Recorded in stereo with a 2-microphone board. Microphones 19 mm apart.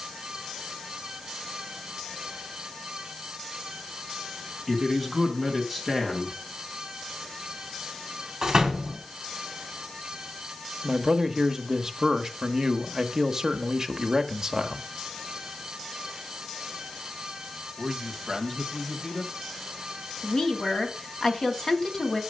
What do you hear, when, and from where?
4.7 s a man speaking: 5° left (ahead or behind), 3 m
8.4 s a door slam: 25° right (ahead or behind), 1.7 m
10.8 s a man speaking: 25° right (ahead or behind), 0.9 m
17.8 s a man speaking: 5° left (ahead or behind), 1.6 m
20.2 s a woman speaking: 30° left (ahead or behind), 2 m